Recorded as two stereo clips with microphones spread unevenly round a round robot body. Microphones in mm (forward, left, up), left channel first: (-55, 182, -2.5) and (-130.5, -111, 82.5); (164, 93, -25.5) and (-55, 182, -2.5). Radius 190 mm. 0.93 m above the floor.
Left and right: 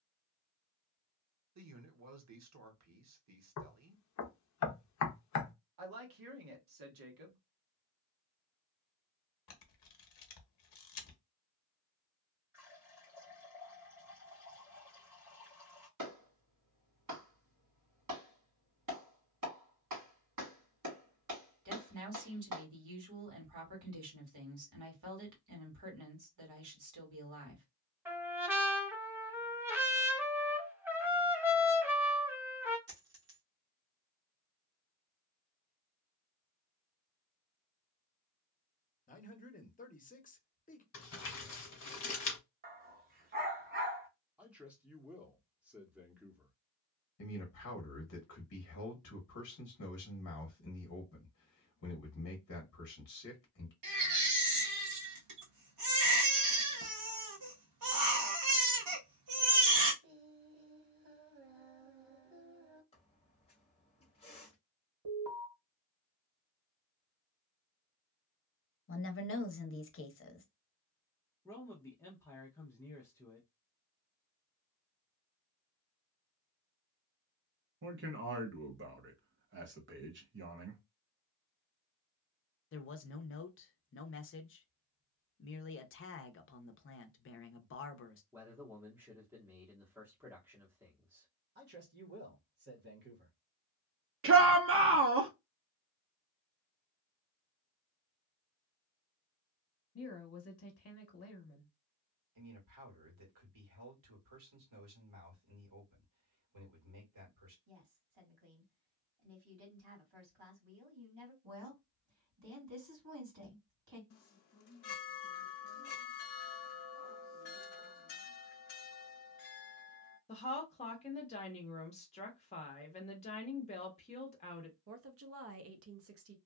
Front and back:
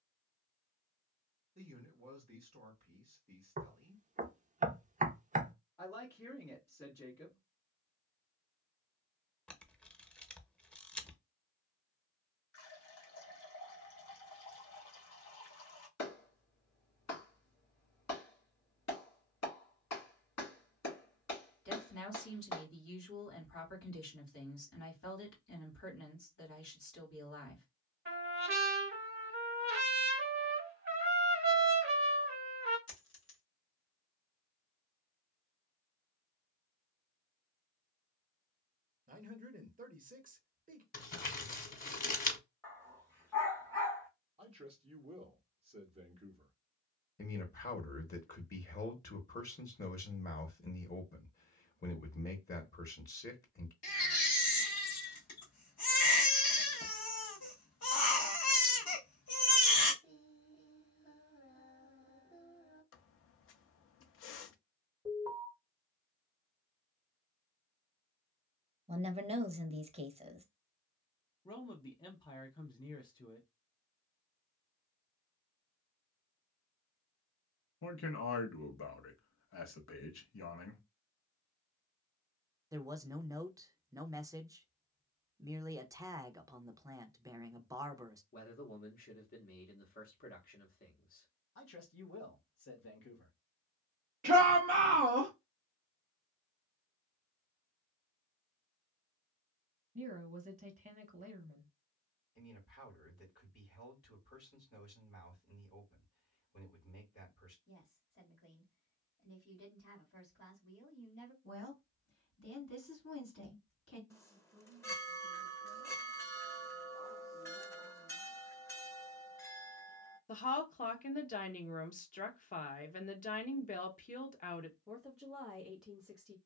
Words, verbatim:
The unit was the star piece, the stele. I like hearing it, said Jacob. Death now seemed to me the usual and proper condition of things, and I felt it an impertinence that I should still be alive. nine hundred thirty-six Big. I trust you will, said Vancouver. I mean a powder that could be held to a person's nose and mouth in the open, when it would make that person sick and... One never knows in these cases. Rome of the Empire comes nearest to it. What can I do about it? Asked the page, yawning. There was no note, no message, merely a tag upon the plant bearing a barbarous... Whether the woman should have been made in the first production of things. I trust you will, said Vancouver. Come on! Nero was a Titanic lighterman. I mean a powder that could be held to a person's nose and mouth in the open, when it would make that person... Yes, said McLean. And if you didn't have a first-class wheel, you never... Well, then this is Wednesday. Can... The hall clock in the dining room struck five, and the dining bell pealed out at... fourth of July, eighteen sixty...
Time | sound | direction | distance
1.6 | a man speaking | 135° right | 1.0 m
3.6 | knocking | 95° left | 0.6 m
5.8 | a woman speaking | 100° right | 1.2 m
9.5 | a camera shutter | 65° left | 0.8 m
12.5 | a running tap | 20° right | 0.9 m
16.0 | a clap | 60° right | 1.5 m
21.6 | a woman speaking | 65° right | 1.6 m
28.1 | a trumpet | 175° right | 1.0 m
32.9 | a dropped coin | 60° right | 0.9 m
39.1 | a man speaking | 110° left | 0.9 m
40.9 | crumpling | 25° left | 1.1 m
42.6 | a dog barking | 105° right | 0.6 m
44.4 | a man speaking | 140° left | 0.9 m
47.2 | a man speaking | 30° left | 0.9 m
53.8 | a baby crying | 60° right | 0.7 m
60.0 | singing | 90° right | 1.6 m
62.9 | a squeak | 10° right | 0.5 m
65.0 | an alarm | 125° right | 1.7 m
68.9 | a woman speaking | 95° left | 0.8 m
71.5 | a man speaking | 25° left | 0.6 m
77.8 | a man speaking | 40° right | 0.6 m
82.7 | a man speaking | 80° left | 0.6 m
88.3 | a man speaking | 10° right | 0.9 m
91.5 | a man speaking | 40° right | 1.0 m
94.2 | a shout | 150° right | 0.7 m
100.0 | a woman speaking | 105° left | 1.0 m
102.3 | a man speaking | 75° right | 1.5 m
107.7 | a woman speaking | 75° right | 1.6 m
111.4 | a woman speaking | 70° right | 1.8 m
114.1 | a chime | 60° left | 0.9 m
120.3 | a woman speaking | 25° left | 0.8 m
124.9 | a woman speaking | 105° right | 0.7 m